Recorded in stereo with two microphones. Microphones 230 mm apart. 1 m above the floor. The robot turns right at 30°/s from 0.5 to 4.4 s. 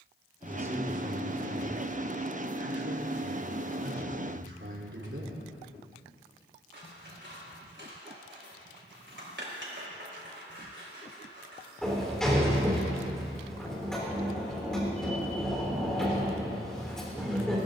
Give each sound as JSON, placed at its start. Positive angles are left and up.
{"t": 0.4, "sound": "a man speaking", "azimuth_deg": -170, "distance_m": 3.0}
{"t": 6.7, "sound": "scissors", "side_deg": -55, "distance_m": 4.5}
{"t": 11.8, "sound": "a sliding door", "side_deg": 0, "distance_m": 3.5}